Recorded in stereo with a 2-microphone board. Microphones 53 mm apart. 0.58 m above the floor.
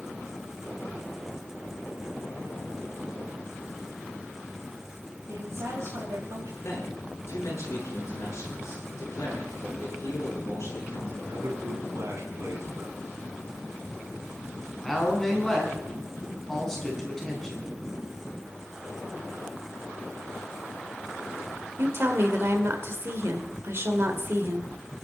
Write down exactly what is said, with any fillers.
Satisfy their function. Then, two men speaking into masters, declaring that they feel emotionally comfortable. Al Ming left. All stood to attention. You tell me that I am not to see him. I shall not see him.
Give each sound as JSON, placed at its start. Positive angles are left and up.
{"t": 5.3, "sound": "a woman speaking", "side_deg": -70, "distance_m": 4.0}
{"t": 6.6, "sound": "a man speaking", "side_deg": 65, "distance_m": 8.0}
{"t": 11.2, "sound": "a man speaking", "side_deg": -65, "distance_m": 5.0}
{"t": 14.8, "sound": "a woman speaking", "side_deg": 10, "distance_m": 5.0}
{"t": 21.8, "sound": "a woman speaking", "side_deg": -50, "distance_m": 2.5}